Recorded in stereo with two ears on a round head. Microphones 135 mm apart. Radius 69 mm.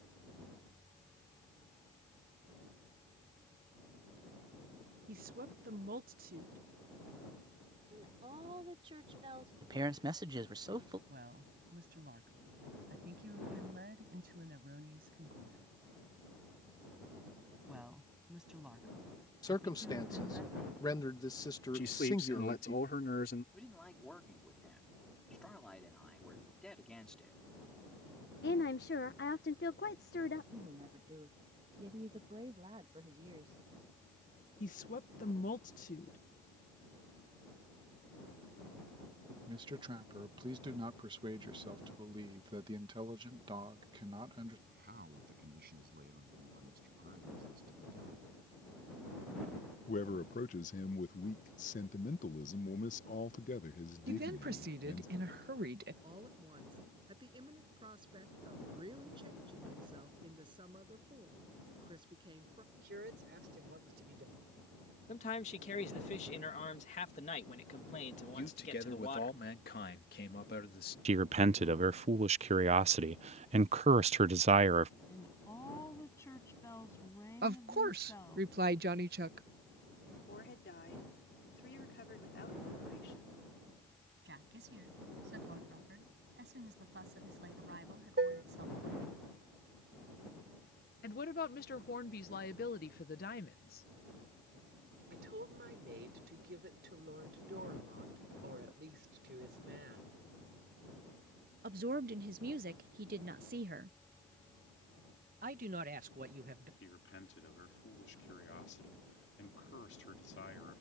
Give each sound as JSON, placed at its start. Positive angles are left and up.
{"t": 5.1, "sound": "a woman speaking", "side_deg": -65}
{"t": 7.9, "sound": "a woman speaking", "side_deg": -35}
{"t": 9.6, "sound": "a man speaking", "side_deg": -25}
{"t": 11.1, "sound": "a woman speaking", "side_deg": -65}
{"t": 17.7, "sound": "a woman speaking", "side_deg": -5}
{"t": 19.4, "sound": "a man speaking", "side_deg": 25}
{"t": 21.7, "sound": "a man speaking", "side_deg": 60}
{"t": 23.5, "sound": "a man speaking", "side_deg": 5}
{"t": 28.4, "sound": "a woman speaking", "side_deg": 70}
{"t": 30.5, "sound": "a woman speaking", "side_deg": -35}
{"t": 34.6, "sound": "a woman speaking", "side_deg": 60}
{"t": 39.5, "sound": "a man speaking", "side_deg": -30}
{"t": 44.7, "sound": "a man speaking", "side_deg": -65}
{"t": 49.9, "sound": "a man speaking", "side_deg": 55}
{"t": 54.1, "sound": "a woman speaking", "side_deg": -75}
{"t": 56.0, "sound": "a woman speaking", "side_deg": -30}
{"t": 62.7, "sound": "a man speaking", "side_deg": -80}
{"t": 65.1, "sound": "a man speaking", "side_deg": 45}
{"t": 68.3, "sound": "a man speaking", "side_deg": 65}
{"t": 71.0, "sound": "a man speaking", "side_deg": -45}
{"t": 75.1, "sound": "a woman speaking", "side_deg": 15}
{"t": 77.4, "sound": "a woman speaking", "side_deg": -65}
{"t": 80.3, "sound": "a woman speaking", "side_deg": 80}
{"t": 84.2, "sound": "a woman speaking", "side_deg": -85}
{"t": 88.2, "sound": "dishes clattering", "side_deg": -75}
{"t": 91.0, "sound": "a woman speaking", "side_deg": 70}
{"t": 95.1, "sound": "a woman speaking", "side_deg": -70}
{"t": 101.6, "sound": "a woman speaking", "side_deg": -60}
{"t": 105.4, "sound": "a man speaking", "side_deg": -55}
{"t": 106.8, "sound": "a man speaking", "side_deg": 80}